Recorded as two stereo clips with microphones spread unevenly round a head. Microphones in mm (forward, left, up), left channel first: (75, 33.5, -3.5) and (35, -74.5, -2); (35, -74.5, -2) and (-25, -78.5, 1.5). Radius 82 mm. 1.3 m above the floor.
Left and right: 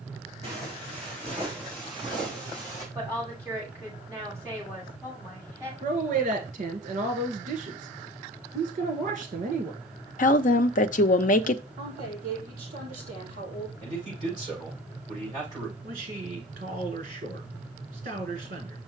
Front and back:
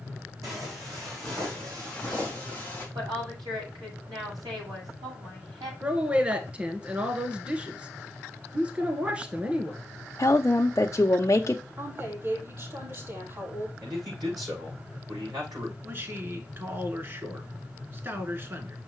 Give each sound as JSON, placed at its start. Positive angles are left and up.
{"t": 0.4, "sound": "footsteps", "azimuth_deg": 180, "distance_m": 4.5}
{"t": 3.0, "sound": "a woman speaking", "azimuth_deg": 170, "distance_m": 6.5}
{"t": 5.8, "sound": "a woman speaking", "azimuth_deg": -120, "distance_m": 1.6}
{"t": 10.2, "sound": "a woman speaking", "azimuth_deg": 70, "distance_m": 0.5}
{"t": 11.8, "sound": "a woman speaking", "azimuth_deg": -135, "distance_m": 5.0}
{"t": 13.8, "sound": "a man speaking", "azimuth_deg": -175, "distance_m": 6.5}
{"t": 15.8, "sound": "a man speaking", "azimuth_deg": -135, "distance_m": 3.0}